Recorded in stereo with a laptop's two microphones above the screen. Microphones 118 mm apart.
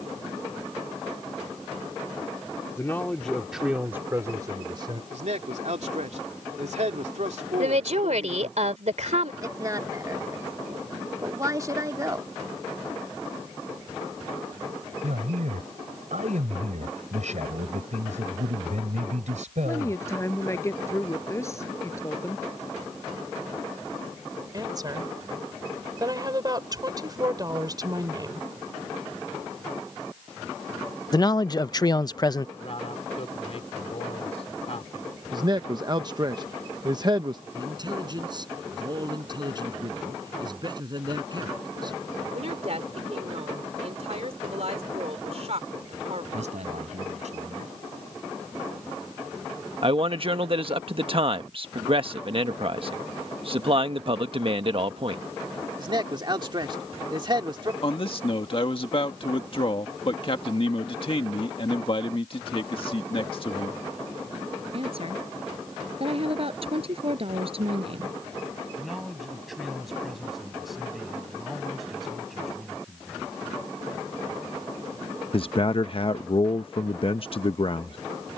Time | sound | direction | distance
2.8 | a man speaking | 25° left (ahead or behind) | ?
5.1 | a man speaking | 75° right (ahead or behind) | ?
7.6 | a woman speaking | 70° right (ahead or behind) | ?
9.4 | a woman speaking | 30° right (ahead or behind) | ?
15.0 | a man speaking | 80° right | ?
19.6 | a woman speaking | 25° left (ahead or behind) | ?
24.5 | a woman speaking | 35° right (ahead or behind) | ?
31.1 | a man speaking | 35° left (ahead or behind) | ?
32.6 | a man speaking | 55° left (ahead or behind) | ?
35.3 | a man speaking | 35° right (ahead or behind) | ?
37.5 | a man speaking | 40° right (ahead or behind) | ?
42.3 | a woman speaking | 60° right (ahead or behind) | ?
46.3 | a man speaking | 70° right (ahead or behind) | ?
49.8 | a man speaking | 50° right (ahead or behind) | ?
55.8 | a man speaking | 40° right (ahead or behind) | ?
57.8 | a man speaking | 45° left (ahead or behind) | ?
64.7 | a woman speaking | 50° right (ahead or behind) | ?
68.8 | a man speaking | centre (ahead or behind) | ?
75.3 | a man speaking | 50° left (ahead or behind) | ?